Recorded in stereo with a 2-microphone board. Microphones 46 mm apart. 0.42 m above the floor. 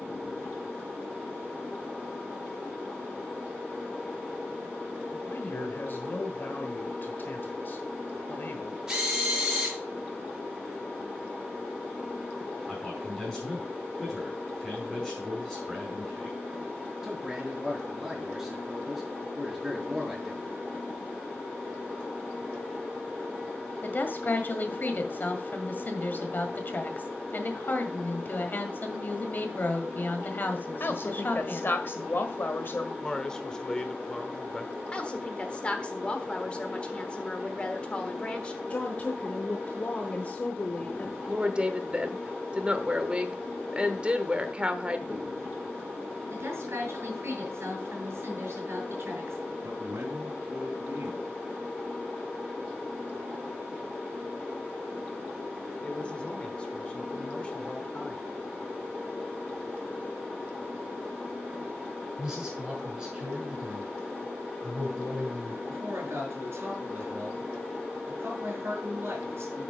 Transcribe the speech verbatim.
Whittier has no value to Tantalus. Unable. I bought condensed milk, bitter, canned vegetables, bread, and cake. I took branded water from my doorstep where it's very warm, I think. The dust gradually freed itself from the cinders about the tracks, and it hardened into a handsome, newly made road beyond the houses. I also think that stocks and wallflowers are... Marius was laid upon the back. I also think that stocks and wallflowers are much handsomer when rather tall and branched. John Turpin looked long and soberly, and Lord David, then, did not wear a wig, and did wear cowhide boots. The dust gradually freed itself from the cinders about the tracks. But when will it be? It was his only expression for emotion of all kinds. Missus Kaufman was curing the day. I woke early and... Before I got to the top of the hill, I thought my heart would relax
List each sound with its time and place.
5.1 s a man speaking: 50° left (ahead or behind), 1.3 m
8.9 s a drill: 15° right (ahead or behind), 5 m
12.7 s a man speaking: 5° left (ahead or behind), 4 m
17.0 s a man speaking: 10° right (ahead or behind), 5 m
23.8 s a woman speaking: 45° left (ahead or behind), 1.7 m
30.8 s a woman speaking: 55° left (ahead or behind), 1.6 m
33.0 s a man speaking: 15° left (ahead or behind), 1.0 m
34.9 s a woman speaking: 25° left (ahead or behind), 1.3 m
38.7 s a woman speaking: 35° left (ahead or behind), 1.0 m
41.2 s a woman speaking: 25° right (ahead or behind), 1.0 m
46.3 s a woman speaking: 60° right (ahead or behind), 5 m
49.6 s a man speaking: 65° right (ahead or behind), 3.5 m
55.8 s a man speaking: 25° left (ahead or behind), 1.4 m
62.2 s a man speaking: 15° right (ahead or behind), 6 m
65.7 s a man speaking: 60° right (ahead or behind), 5 m